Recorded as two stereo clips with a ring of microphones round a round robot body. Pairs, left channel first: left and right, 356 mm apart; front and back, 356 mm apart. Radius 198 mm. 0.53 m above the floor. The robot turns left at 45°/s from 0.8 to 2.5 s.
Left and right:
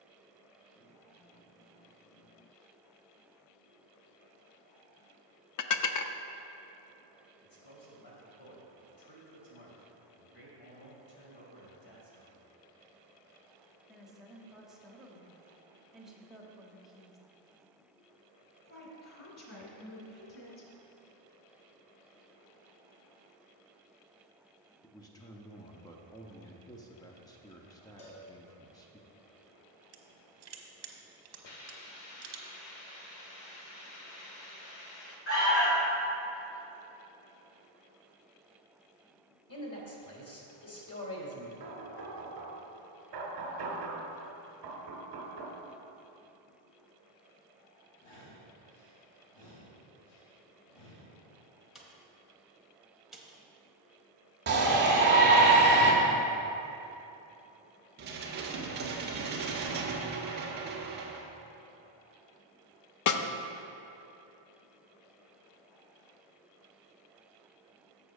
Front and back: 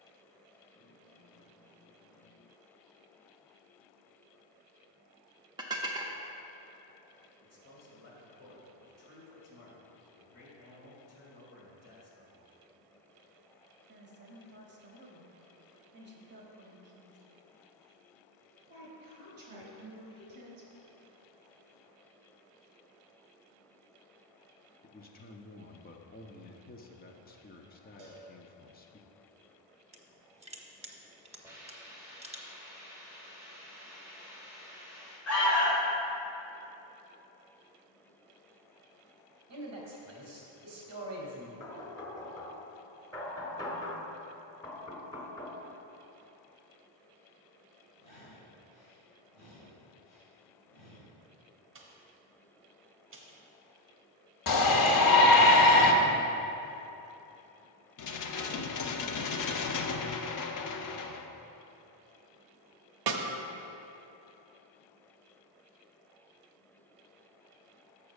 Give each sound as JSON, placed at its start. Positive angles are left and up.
{"t": 5.6, "sound": "dishes clattering", "azimuth_deg": 105, "distance_m": 0.5}
{"t": 7.4, "sound": "a man speaking", "azimuth_deg": 55, "distance_m": 2.5}
{"t": 13.9, "sound": "a woman speaking", "azimuth_deg": -175, "distance_m": 1.2}
{"t": 18.6, "sound": "a woman speaking", "azimuth_deg": 140, "distance_m": 3.0}
{"t": 24.8, "sound": "a man speaking", "azimuth_deg": 25, "distance_m": 0.7}
{"t": 28.0, "sound": "a cowbell", "azimuth_deg": 115, "distance_m": 2.5}
{"t": 29.9, "sound": "crushing", "azimuth_deg": -115, "distance_m": 1.1}
{"t": 31.4, "sound": "a hiss", "azimuth_deg": 95, "distance_m": 1.3}
{"t": 35.3, "sound": "an alarm", "azimuth_deg": 40, "distance_m": 2.5}
{"t": 39.5, "sound": "a man speaking", "azimuth_deg": 130, "distance_m": 2.5}
{"t": 41.6, "sound": "knocking", "azimuth_deg": -80, "distance_m": 1.7}
{"t": 48.0, "sound": "breathing", "azimuth_deg": 75, "distance_m": 2.5}
{"t": 51.8, "sound": "a pop", "azimuth_deg": 180, "distance_m": 1.2}
{"t": 54.5, "sound": "a shout", "azimuth_deg": -30, "distance_m": 1.5}
{"t": 58.0, "sound": "dishes clattering", "azimuth_deg": -30, "distance_m": 0.8}
{"t": 63.1, "sound": "a snare drum", "azimuth_deg": 140, "distance_m": 0.6}